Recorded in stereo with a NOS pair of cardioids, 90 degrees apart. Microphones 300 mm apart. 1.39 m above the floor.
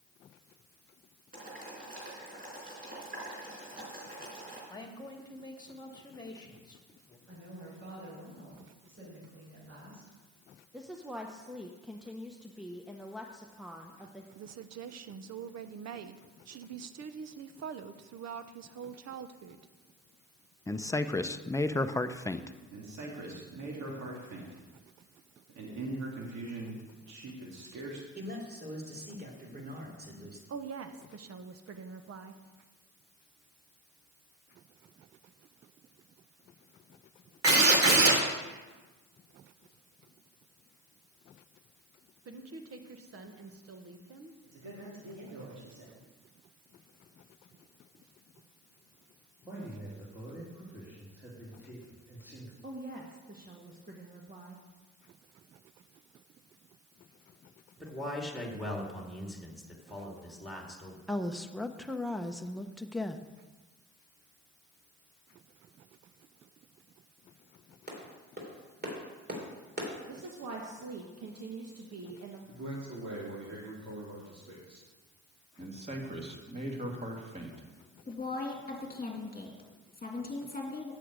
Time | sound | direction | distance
1.3 | boiling | 30° right | 4.5 m
4.7 | a man speaking | 15° left | 2 m
7.3 | a woman speaking | 45° right | 6 m
10.7 | a woman speaking | straight ahead | 0.9 m
14.3 | a woman speaking | 60° right | 0.8 m
20.7 | a man speaking | 10° left | 0.7 m
22.7 | a man speaking | 65° right | 2.5 m
28.1 | a man speaking | 30° right | 3 m
30.5 | a woman speaking | 55° right | 1.1 m
37.4 | a drill | 50° right | 2.5 m
42.2 | a woman speaking | 50° right | 1.5 m
44.5 | a man speaking | 65° right | 3.5 m
49.5 | a man speaking | 5° right | 3 m
52.6 | a woman speaking | 30° right | 1.6 m
57.8 | a man speaking | straight ahead | 2.5 m
61.1 | a woman speaking | straight ahead | 0.8 m
67.9 | a clap | 35° right | 3.5 m
70.1 | a woman speaking | 60° right | 1.5 m
72.5 | a man speaking | 50° right | 3.5 m
75.6 | a man speaking | 20° right | 2.5 m
78.1 | a woman speaking | 20° left | 2.5 m